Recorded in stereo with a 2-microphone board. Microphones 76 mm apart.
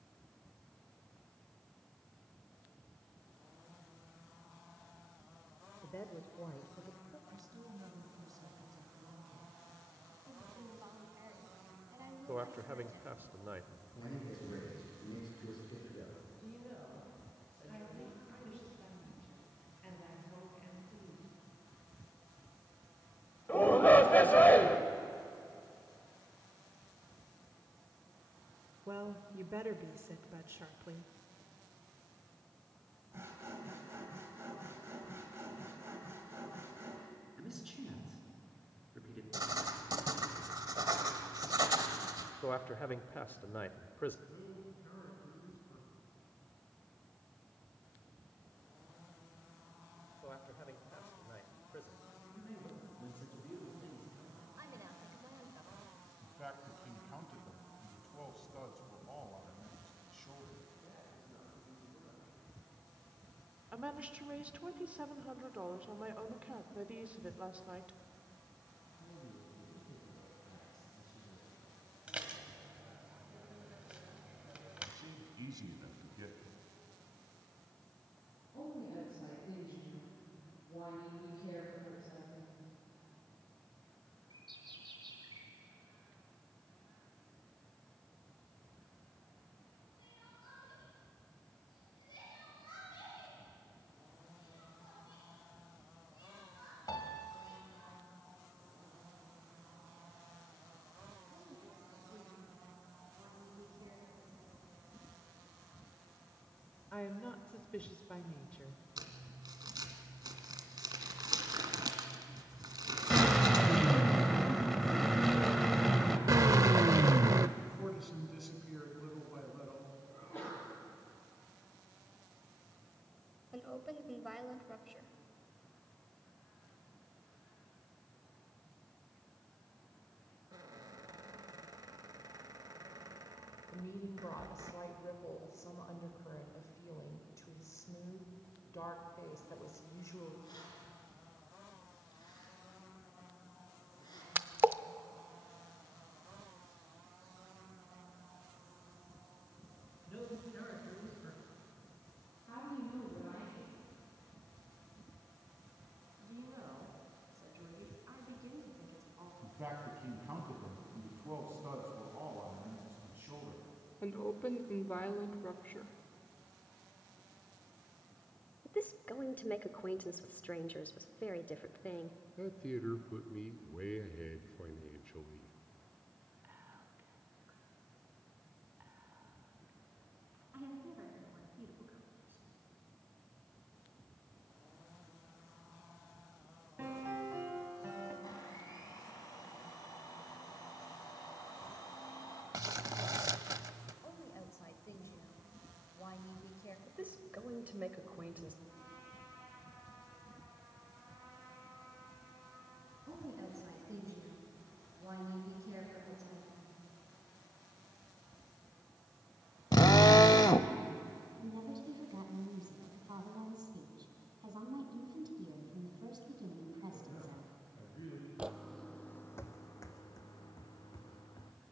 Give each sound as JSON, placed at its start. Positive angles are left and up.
{"t": 5.8, "sound": "a woman speaking", "side_deg": 30, "distance_m": 1.0}
{"t": 7.3, "sound": "a woman speaking", "side_deg": -60, "distance_m": 2.0}
{"t": 10.3, "sound": "a woman speaking", "side_deg": -40, "distance_m": 2.5}
{"t": 12.3, "sound": "a man speaking", "side_deg": -25, "distance_m": 0.8}
{"t": 13.9, "sound": "a man speaking", "side_deg": 80, "distance_m": 8.0}
{"t": 16.3, "sound": "a woman speaking", "side_deg": 15, "distance_m": 7.0}
{"t": 17.7, "sound": "a woman speaking", "side_deg": 15, "distance_m": 7.5}
{"t": 23.5, "sound": "a shout", "side_deg": 25, "distance_m": 1.5}
{"t": 28.9, "sound": "a woman speaking", "side_deg": -35, "distance_m": 0.9}
{"t": 33.1, "sound": "sawing", "side_deg": -35, "distance_m": 3.0}
{"t": 37.4, "sound": "a man speaking", "side_deg": -5, "distance_m": 5.0}
{"t": 39.3, "sound": "writing", "side_deg": -55, "distance_m": 1.7}
{"t": 42.4, "sound": "a man speaking", "side_deg": 25, "distance_m": 0.8}
{"t": 44.3, "sound": "a man speaking", "side_deg": 50, "distance_m": 5.5}
{"t": 50.2, "sound": "a man speaking", "side_deg": 30, "distance_m": 1.6}
{"t": 52.3, "sound": "a man speaking", "side_deg": 25, "distance_m": 6.5}
{"t": 54.6, "sound": "a woman speaking", "side_deg": -45, "distance_m": 1.8}
{"t": 56.2, "sound": "a man speaking", "side_deg": 5, "distance_m": 1.8}
{"t": 60.8, "sound": "a woman speaking", "side_deg": 10, "distance_m": 8.5}
{"t": 63.7, "sound": "a woman speaking", "side_deg": -20, "distance_m": 1.1}
{"t": 69.0, "sound": "a man speaking", "side_deg": 60, "distance_m": 3.5}
{"t": 72.1, "sound": "dishes clattering", "side_deg": -15, "distance_m": 1.7}
{"t": 74.9, "sound": "a man speaking", "side_deg": -60, "distance_m": 2.0}
{"t": 78.5, "sound": "a woman speaking", "side_deg": 70, "distance_m": 8.5}
{"t": 84.3, "sound": "a bird", "side_deg": -75, "distance_m": 7.5}
{"t": 90.0, "sound": "crying", "side_deg": 75, "distance_m": 7.0}
{"t": 96.9, "sound": "a piano", "side_deg": 60, "distance_m": 1.7}
{"t": 101.3, "sound": "a woman speaking", "side_deg": -55, "distance_m": 5.5}
{"t": 106.9, "sound": "a woman speaking", "side_deg": 15, "distance_m": 1.0}
{"t": 109.0, "sound": "crumpling", "side_deg": -65, "distance_m": 1.6}
{"t": 113.1, "sound": "a drill", "side_deg": 5, "distance_m": 1.7}
{"t": 116.3, "sound": "a drill", "side_deg": -45, "distance_m": 0.6}
{"t": 117.6, "sound": "a man speaking", "side_deg": 0, "distance_m": 4.0}
{"t": 120.1, "sound": "a sneeze", "side_deg": 35, "distance_m": 9.5}
{"t": 123.5, "sound": "a woman speaking", "side_deg": -5, "distance_m": 1.6}
{"t": 130.5, "sound": "a squeak", "side_deg": -55, "distance_m": 1.1}
{"t": 133.7, "sound": "a woman speaking", "side_deg": 45, "distance_m": 1.8}
{"t": 140.4, "sound": "keys jangling", "side_deg": 65, "distance_m": 5.0}
{"t": 144.3, "sound": "a splash", "side_deg": -25, "distance_m": 0.5}
{"t": 150.1, "sound": "a man speaking", "side_deg": 20, "distance_m": 5.5}
{"t": 152.5, "sound": "a woman speaking", "side_deg": 50, "distance_m": 5.5}
{"t": 156.2, "sound": "a woman speaking", "side_deg": -45, "distance_m": 3.5}
{"t": 159.4, "sound": "a man speaking", "side_deg": -25, "distance_m": 2.5}
{"t": 164.0, "sound": "a woman speaking", "side_deg": 20, "distance_m": 1.0}
{"t": 168.7, "sound": "a woman speaking", "side_deg": 20, "distance_m": 0.8}
{"t": 172.4, "sound": "a man speaking", "side_deg": 10, "distance_m": 0.8}
{"t": 176.4, "sound": "whispering", "side_deg": -30, "distance_m": 0.9}
{"t": 180.5, "sound": "a woman speaking", "side_deg": -25, "distance_m": 4.5}
{"t": 186.8, "sound": "a piano", "side_deg": -25, "distance_m": 3.0}
{"t": 188.2, "sound": "a blender", "side_deg": 55, "distance_m": 4.0}
{"t": 192.5, "sound": "crumpling", "side_deg": -50, "distance_m": 0.7}
{"t": 194.0, "sound": "a woman speaking", "side_deg": 40, "distance_m": 1.7}
{"t": 196.9, "sound": "a woman speaking", "side_deg": -20, "distance_m": 1.4}
{"t": 198.6, "sound": "a trumpet", "side_deg": 55, "distance_m": 8.5}
{"t": 203.1, "sound": "a woman speaking", "side_deg": -40, "distance_m": 6.0}
{"t": 209.7, "sound": "a drill", "side_deg": 60, "distance_m": 0.7}
{"t": 211.4, "sound": "a woman speaking", "side_deg": -70, "distance_m": 3.5}
{"t": 216.9, "sound": "a man speaking", "side_deg": 65, "distance_m": 6.5}
{"t": 218.4, "sound": "footsteps", "side_deg": -15, "distance_m": 0.7}